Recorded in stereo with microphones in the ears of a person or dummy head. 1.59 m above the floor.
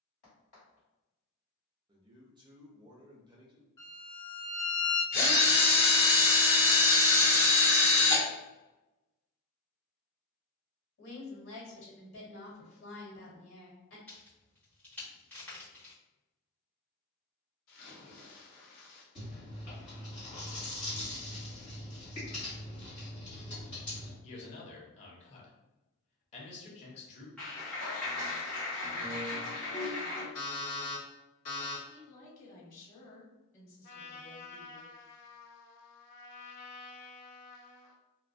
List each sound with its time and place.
0.2 s a crack: 40° left (ahead or behind), 1.6 m
1.9 s a man speaking: 20° right (ahead or behind), 0.6 m
3.8 s a violin: 10° left (ahead or behind), 1.0 m
5.1 s a drill: 55° left (ahead or behind), 1.0 m
11.0 s a woman speaking: 70° left (ahead or behind), 1.4 m
14.1 s a crack: 10° left (ahead or behind), 1.1 m
17.7 s a splash: 55° left (ahead or behind), 1.0 m
19.1 s chewing: 45° left (ahead or behind), 1.8 m
24.2 s a man speaking: 35° left (ahead or behind), 0.9 m
27.4 s a clap: 10° left (ahead or behind), 0.8 m
30.4 s an alarm clock: 40° left (ahead or behind), 1.3 m
31.9 s a woman speaking: 40° left (ahead or behind), 1.2 m
33.8 s a trumpet: 60° left (ahead or behind), 0.5 m